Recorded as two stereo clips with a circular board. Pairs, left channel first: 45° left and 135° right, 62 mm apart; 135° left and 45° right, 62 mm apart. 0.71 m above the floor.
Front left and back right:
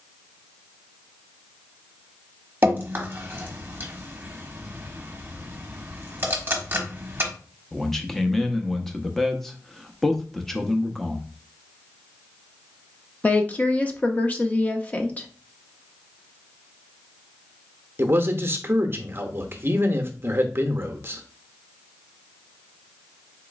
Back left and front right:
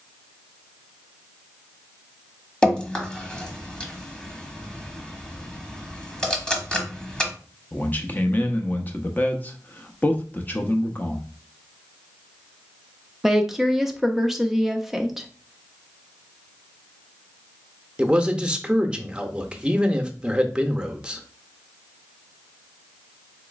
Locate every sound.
2.6 s dripping: 160° right, 1.0 m
7.7 s a man speaking: 120° left, 0.6 m
13.2 s a woman speaking: 35° left, 0.5 m
18.0 s a man speaking: 110° right, 0.6 m